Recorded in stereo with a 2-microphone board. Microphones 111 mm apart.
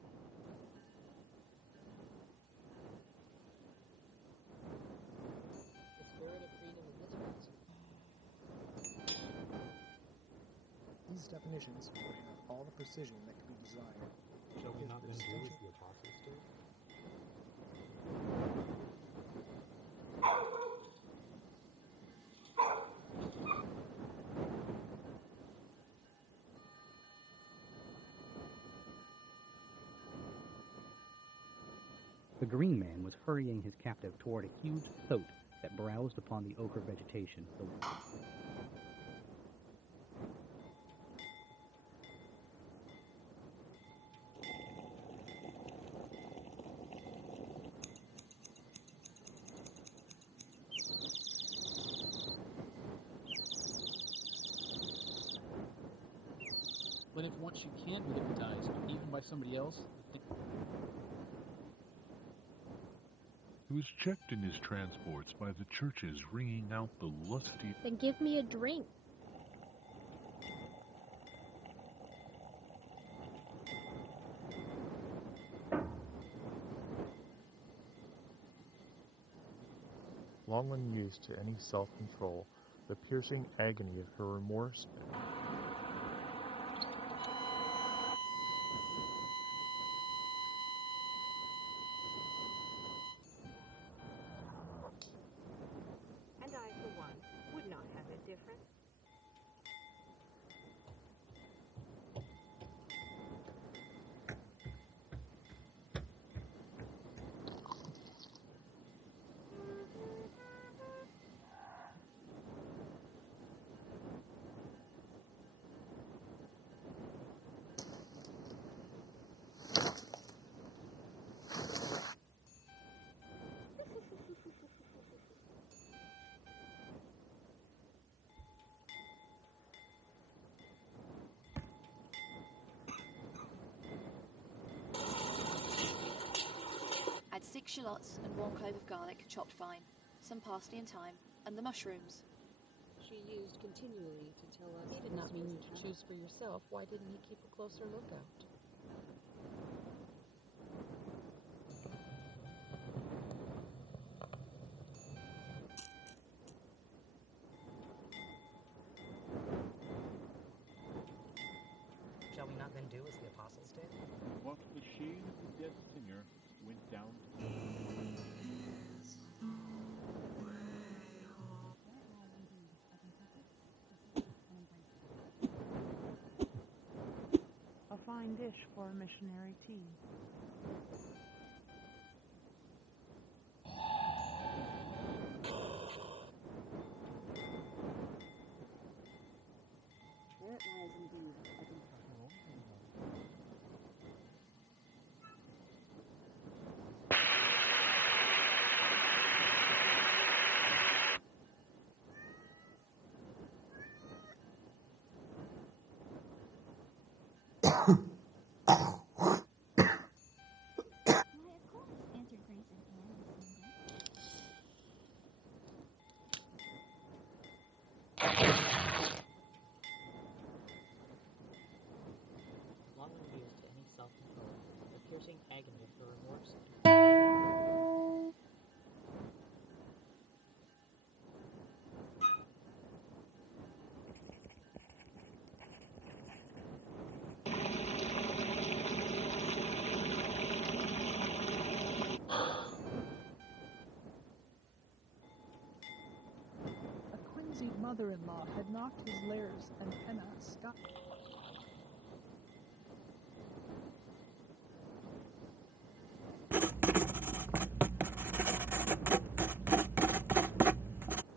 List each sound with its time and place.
6.0 s a man speaking: 65° right (ahead or behind); by 7.6 s 50° right (ahead or behind)
7.7 s a bicycle bell: 70° left (ahead or behind)
9.1 s cutlery clinking: 55° right (ahead or behind)
11.1 s a man speaking: 35° right (ahead or behind)
14.6 s a man speaking: 70° left (ahead or behind)
20.2 s a dog barking: 65° right (ahead or behind)
26.6 s a violin: 45° left (ahead or behind)
32.4 s a man speaking: 15° right (ahead or behind)
37.8 s a clap: centre (ahead or behind)
44.4 s boiling: 85° left
47.8 s scissors: 80° right
50.7 s a bird: 85° right
57.1 s a man speaking: 50° left (ahead or behind)
60.3 s knocking: 30° left (ahead or behind)
63.7 s a man speaking: 15° left (ahead or behind)
67.8 s a woman speaking: 45° right (ahead or behind)
69.2 s boiling: 85° right
75.7 s a thud: 15° right (ahead or behind)
80.5 s a man speaking: 40° left (ahead or behind)
85.1 s a doorbell: 60° left (ahead or behind)
87.2 s a violin: 45° left (ahead or behind)
93.4 s a whoosh: 15° left (ahead or behind)
95.0 s a finger snap: 45° left (ahead or behind)
96.4 s a woman speaking: 20° right (ahead or behind)
100.9 s running footsteps: 60° right (ahead or behind); by 107.4 s 35° left (ahead or behind)
107.5 s chewing: 40° left (ahead or behind)
109.5 s a flute: 10° left (ahead or behind)
111.2 s a cat meowing: 15° right (ahead or behind)
117.8 s a whoosh: 35° left (ahead or behind)
123.8 s laughter: 85° left
128.4 s a thud: 25° right (ahead or behind)
132.9 s a cough: 80° left
134.9 s a baby crying: 65° left (ahead or behind)
137.3 s a woman speaking: centre (ahead or behind)
143.0 s a woman speaking: 65° right (ahead or behind)
144.9 s a woman speaking: 50° right (ahead or behind)
151.7 s boiling: 55° left (ahead or behind)
155.8 s a dropped coin: 80° left
162.3 s a man speaking: 5° left (ahead or behind)
164.4 s a man speaking: 15° left (ahead or behind)
167.4 s a guitar: centre (ahead or behind)
171.8 s a woman speaking: 35° right (ahead or behind)
174.2 s a whoosh: 65° right (ahead or behind)
177.9 s a woman speaking: 15° left (ahead or behind)
183.7 s a shout: 60° left (ahead or behind)
185.4 s an explosion: 65° right (ahead or behind)
190.4 s a woman speaking: 35° right (ahead or behind)
191.9 s a man speaking: 65° right (ahead or behind)
195.2 s a flute: 20° left (ahead or behind)
197.1 s a hiss: 15° left (ahead or behind)
202.1 s a cat meowing: 35° right (ahead or behind)
207.6 s throat clearing: 30° right (ahead or behind)
211.3 s a woman speaking: centre (ahead or behind)
213.9 s tape being pulled: 50° right (ahead or behind)
218.2 s tearing paper: 10° left (ahead or behind)
222.9 s a man speaking: 60° left (ahead or behind)
226.8 s a guitar: 55° right (ahead or behind)
232.2 s a flute: 70° left (ahead or behind)
234.1 s writing: 25° left (ahead or behind)
237.4 s boiling: 85° left
242.3 s breathing: 50° left (ahead or behind)
247.1 s a woman speaking: 35° right (ahead or behind)
250.8 s a splash: 65° left (ahead or behind)
256.5 s writing: 20° right (ahead or behind)